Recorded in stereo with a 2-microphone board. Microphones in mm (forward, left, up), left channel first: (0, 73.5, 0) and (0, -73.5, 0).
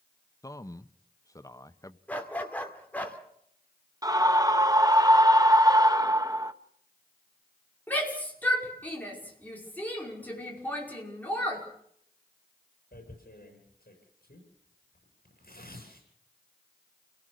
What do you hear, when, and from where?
0.4 s a man speaking: 20° left (ahead or behind), 0.8 m
2.1 s a dog barking: 10° left (ahead or behind), 2 m
4.0 s a scream: 25° right (ahead or behind), 1.0 m
7.9 s a shout: 10° left (ahead or behind), 5.5 m
12.9 s tearing paper: 70° left (ahead or behind), 8 m